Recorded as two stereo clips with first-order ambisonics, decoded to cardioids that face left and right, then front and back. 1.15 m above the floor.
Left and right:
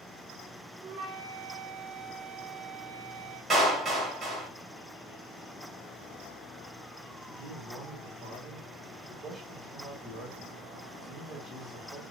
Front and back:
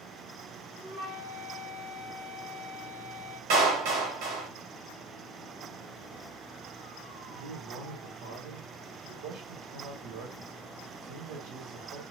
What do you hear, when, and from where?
0.8 s a flute: 160° right, 1.3 m
3.5 s a clap: 165° right, 1.4 m
7.3 s a man speaking: 175° right, 1.3 m